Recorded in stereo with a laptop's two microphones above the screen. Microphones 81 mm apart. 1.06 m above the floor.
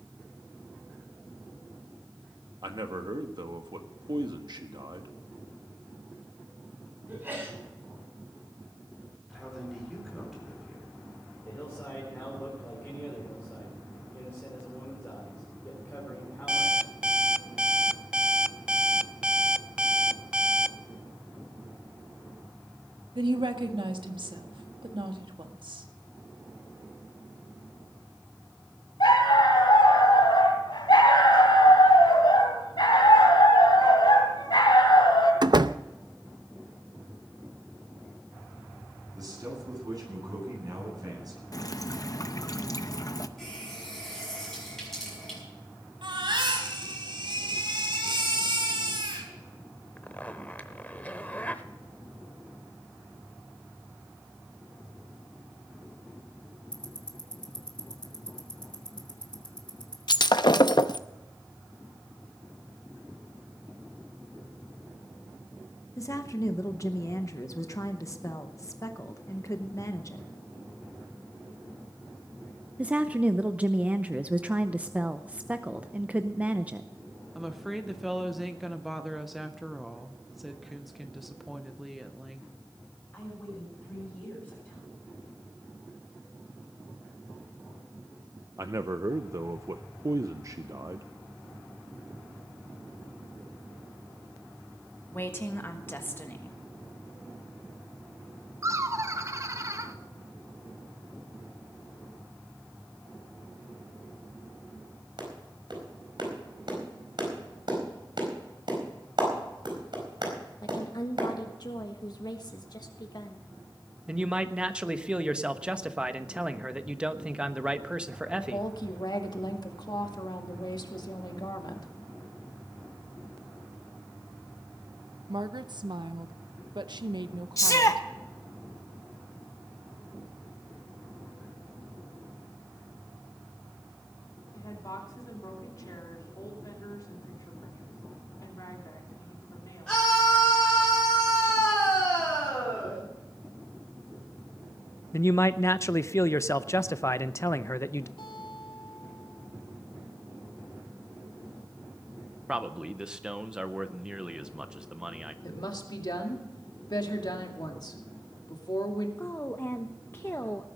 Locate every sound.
2.6 s a man speaking: 60° right (ahead or behind), 1.3 m
7.1 s a sneeze: 25° right (ahead or behind), 8.5 m
9.3 s a man speaking: centre (ahead or behind), 4 m
11.4 s a man speaking: 25° left (ahead or behind), 3 m
16.5 s an alarm clock: 15° right (ahead or behind), 0.7 m
23.1 s a woman speaking: 80° right, 1.4 m
29.0 s a dog barking: 75° left (ahead or behind), 3 m
35.4 s a door slam: 60° right (ahead or behind), 0.5 m
39.1 s a man speaking: 55° right (ahead or behind), 9 m
41.5 s dripping: 50° left (ahead or behind), 0.6 m
43.4 s a running tap: 5° left (ahead or behind), 6 m
46.0 s a baby crying: 75° right (ahead or behind), 4 m
50.0 s a zipper: 20° left (ahead or behind), 0.8 m
56.7 s ticking: 65° left (ahead or behind), 1.6 m
60.1 s breaking glass: 60° left (ahead or behind), 0.6 m
66.0 s a woman speaking: 40° left (ahead or behind), 0.8 m
72.8 s a woman speaking: 15° right (ahead or behind), 0.6 m
77.3 s a woman speaking: centre (ahead or behind), 0.8 m
83.1 s a woman speaking: 20° left (ahead or behind), 6.5 m
88.6 s a man speaking: 40° right (ahead or behind), 0.5 m
95.1 s a woman speaking: 30° left (ahead or behind), 1.4 m
98.6 s laughter: 40° right (ahead or behind), 1.4 m
105.2 s a clap: 70° right (ahead or behind), 4.5 m
110.6 s a woman speaking: 60° left (ahead or behind), 1.4 m
114.1 s a man speaking: 15° right (ahead or behind), 1.1 m
118.3 s a woman speaking: 60° left (ahead or behind), 2 m
125.3 s a woman speaking: 65° right (ahead or behind), 0.6 m
127.6 s a shout: 40° left (ahead or behind), 1.3 m
134.5 s a woman speaking: 50° left (ahead or behind), 2.5 m
139.9 s a scream: 15° left (ahead or behind), 4 m
145.1 s a man speaking: 35° left (ahead or behind), 0.5 m
148.2 s a guitar: 85° left, 5 m
152.5 s a man speaking: 10° right (ahead or behind), 0.7 m
155.4 s a woman speaking: 60° left (ahead or behind), 2 m
159.2 s a woman speaking: 30° left (ahead or behind), 0.7 m